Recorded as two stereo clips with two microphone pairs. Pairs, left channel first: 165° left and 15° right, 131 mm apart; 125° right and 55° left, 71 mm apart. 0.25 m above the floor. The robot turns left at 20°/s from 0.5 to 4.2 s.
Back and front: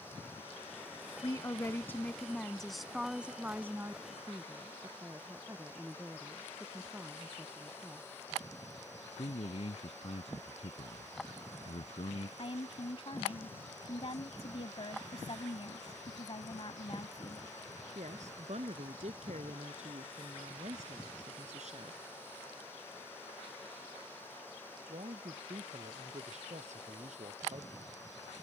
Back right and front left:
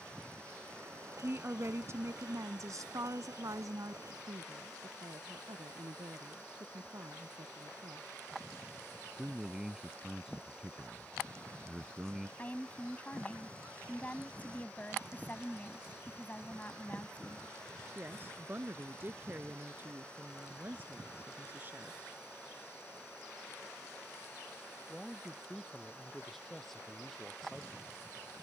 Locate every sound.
1.2 s a woman speaking: 105° left; by 4.0 s 50° left
4.1 s a woman speaking: 60° left; by 8.1 s 55° left
9.2 s a man speaking: 135° left
12.4 s a woman speaking: straight behind
17.9 s a woman speaking: 5° right
24.9 s a man speaking: 40° right